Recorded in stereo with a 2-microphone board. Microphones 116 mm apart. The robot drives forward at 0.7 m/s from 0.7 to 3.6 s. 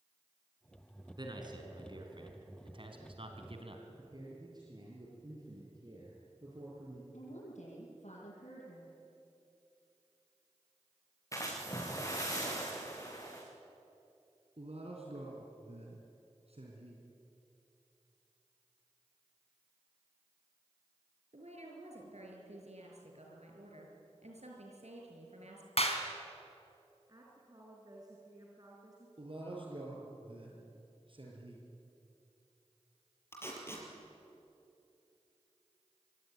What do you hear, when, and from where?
1.2 s a man speaking: 35° right (ahead or behind), 5 m; by 3.8 s 50° right (ahead or behind), 3.5 m
3.9 s a man speaking: 35° right (ahead or behind), 6 m
7.1 s a woman speaking: 85° left, 9.5 m
11.3 s a splash: 25° left (ahead or behind), 6.5 m
14.6 s a man speaking: 60° right (ahead or behind), 3.5 m
21.3 s a woman speaking: 65° right (ahead or behind), 6 m
25.8 s a clap: 60° left (ahead or behind), 3 m
27.1 s a woman speaking: 35° right (ahead or behind), 4.5 m
29.2 s a man speaking: 50° right (ahead or behind), 7 m
33.3 s tape being pulled: 20° left (ahead or behind), 5.5 m